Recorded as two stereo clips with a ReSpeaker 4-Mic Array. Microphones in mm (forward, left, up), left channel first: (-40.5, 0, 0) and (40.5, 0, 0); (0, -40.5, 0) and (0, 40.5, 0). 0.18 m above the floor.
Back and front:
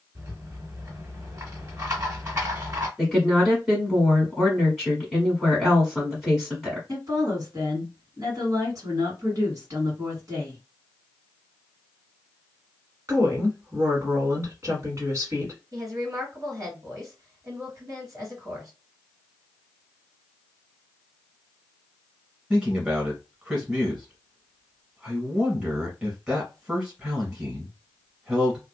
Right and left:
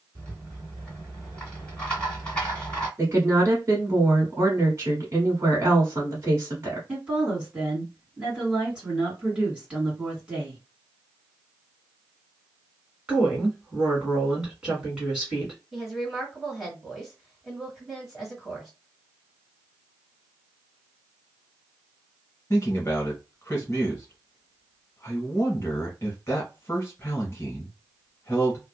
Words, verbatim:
They could not have been born or nurtured anywhere else on the face of the earth. It follows, then, that the lights were not produced on the fourth day. "Going!" roared Roland, jumping to his feet. "He has a remarkable head, boys, and will commence as a chorus." Thinking about it, Chris mused. I wonder if that first palanquin held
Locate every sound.
0.1 s a rattle: 20° right, 2 m
3.0 s a woman speaking: 90° left, 1.1 m
6.9 s a woman speaking: 20° left, 1.9 m
13.1 s a woman speaking: 15° left, 1.8 m
15.7 s a woman speaking: 5° left, 2 m
22.5 s a man speaking: 65° right, 1.1 m